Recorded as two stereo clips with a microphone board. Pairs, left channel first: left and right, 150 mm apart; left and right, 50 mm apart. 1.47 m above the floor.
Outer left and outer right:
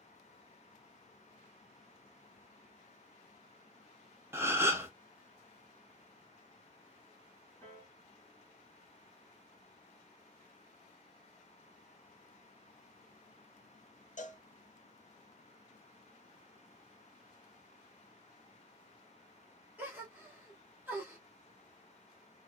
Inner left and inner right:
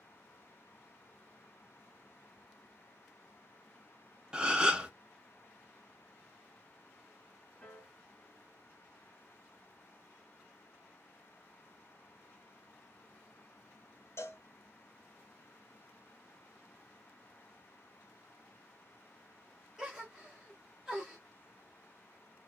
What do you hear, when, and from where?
4.3 s a gasp: 15° right (ahead or behind), 0.7 m
7.6 s a piano: 15° left (ahead or behind), 2.5 m
14.2 s a cowbell: 55° left (ahead or behind), 0.6 m
19.8 s a gasp: 15° right (ahead or behind), 1.4 m